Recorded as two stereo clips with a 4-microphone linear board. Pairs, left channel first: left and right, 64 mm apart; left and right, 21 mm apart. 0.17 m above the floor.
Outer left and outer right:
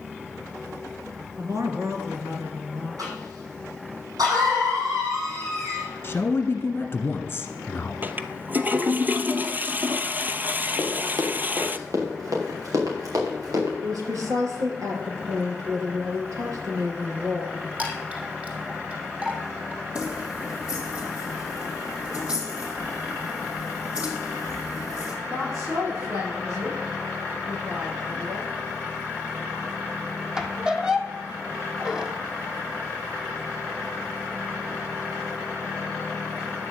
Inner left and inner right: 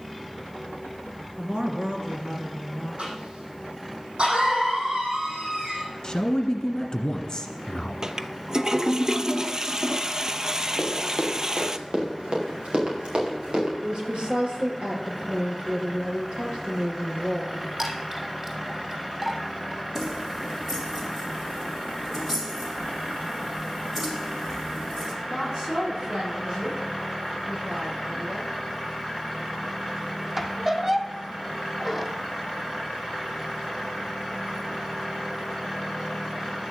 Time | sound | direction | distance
1.4 | a man speaking | 50° right (ahead or behind) | 1.9 m
3.0 | a cough | 75° right (ahead or behind) | 6 m
6.0 | a man speaking | 35° left (ahead or behind) | 1.8 m
8.0 | a toilet flushing | 30° right (ahead or behind) | 0.7 m
10.8 | running footsteps | 60° right (ahead or behind) | 3.5 m
13.8 | a woman speaking | 70° right (ahead or behind) | 4 m
17.8 | a chime | 25° right (ahead or behind) | 3 m
19.9 | keys jangling | 20° right (ahead or behind) | 4.5 m
25.2 | a woman speaking | 50° right (ahead or behind) | 6 m
30.4 | a squeak | 10° right (ahead or behind) | 1.3 m